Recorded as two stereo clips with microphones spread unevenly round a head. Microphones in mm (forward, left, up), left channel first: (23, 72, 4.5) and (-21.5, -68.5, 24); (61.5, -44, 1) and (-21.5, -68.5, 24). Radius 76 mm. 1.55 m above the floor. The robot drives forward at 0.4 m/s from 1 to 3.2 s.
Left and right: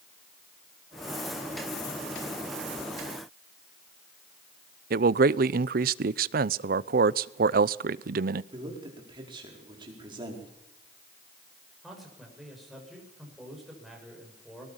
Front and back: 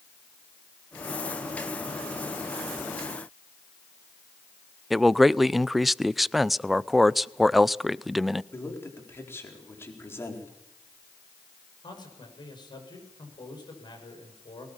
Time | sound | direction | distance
4.9 | a man speaking | 75° right | 0.5 m
8.5 | a man speaking | 45° right | 4.5 m
11.8 | a man speaking | 20° right | 6 m